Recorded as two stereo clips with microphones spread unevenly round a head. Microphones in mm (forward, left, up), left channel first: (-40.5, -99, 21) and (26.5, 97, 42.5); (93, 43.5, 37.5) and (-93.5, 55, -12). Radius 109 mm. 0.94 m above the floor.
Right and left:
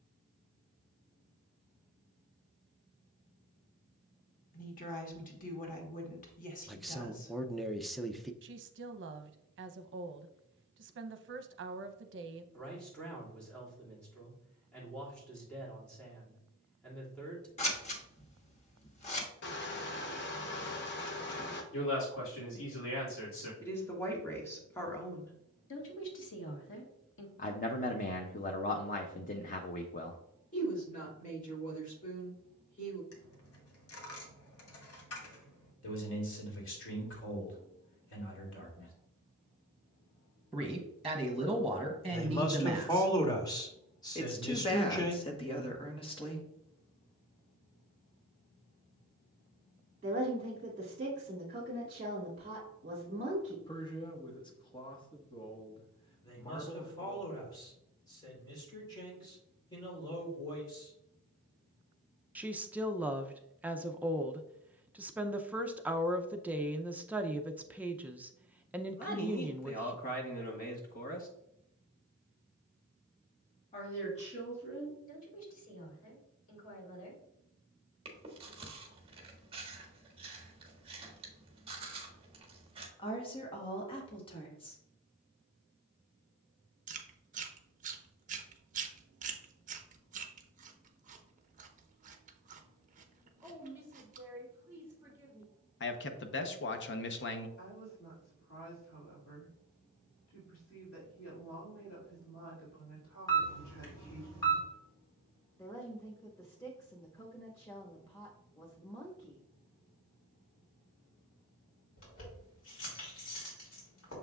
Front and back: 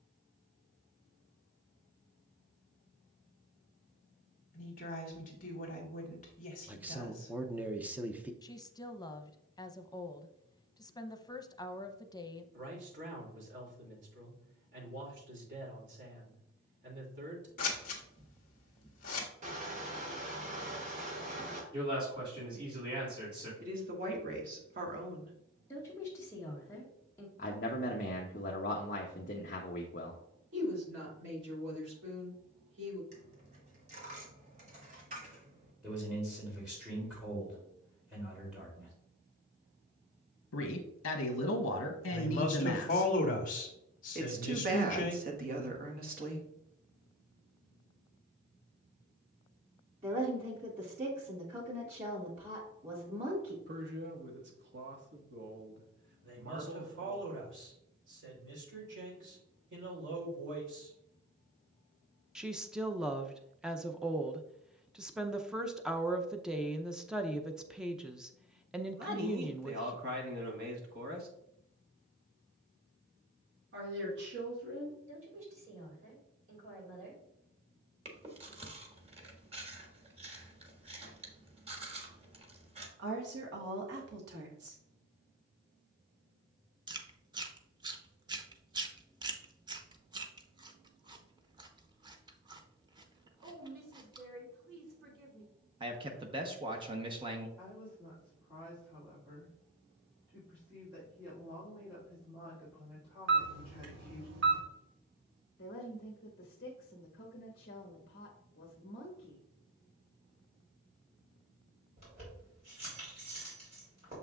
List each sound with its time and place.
4.5 s a woman speaking: 60° right, 1.5 m
6.7 s a man speaking: 175° left, 0.5 m
8.4 s a woman speaking: 75° left, 0.8 m
12.5 s a man speaking: 170° left, 3 m
17.6 s scissors: 60° right, 1.4 m
19.4 s crushing: 135° right, 1.2 m
21.7 s a man speaking: 120° right, 2.5 m
23.6 s a woman speaking: straight behind, 1.6 m
25.7 s a woman speaking: 85° right, 1.7 m
27.4 s a man speaking: 65° right, 0.7 m
30.5 s a woman speaking: 160° right, 3.5 m
33.1 s a dropped coin: 120° right, 1.3 m
35.8 s a man speaking: 105° right, 2.5 m
40.5 s a man speaking: 15° right, 0.9 m
42.1 s a man speaking: 55° right, 1.1 m
44.1 s a woman speaking: 165° right, 1.4 m
50.0 s a woman speaking: 130° left, 2.5 m
53.7 s a man speaking: 175° right, 1.5 m
56.2 s a man speaking: 175° right, 3.5 m
62.4 s a woman speaking: 155° left, 0.6 m
69.0 s a man speaking: 155° right, 1.6 m
73.7 s a woman speaking: 165° right, 2.5 m
75.1 s a woman speaking: 125° right, 3.5 m
78.0 s chewing: 135° left, 1.5 m
83.0 s a woman speaking: 170° right, 1.7 m
86.9 s chewing: 120° left, 0.9 m
93.4 s a woman speaking: 150° left, 2.5 m
95.8 s a man speaking: 125° right, 0.9 m
97.6 s a woman speaking: 115° right, 3 m
103.3 s a camera shutter: straight behind, 2.5 m
105.6 s a woman speaking: 45° right, 1.1 m
112.0 s keys jangling: 125° right, 3 m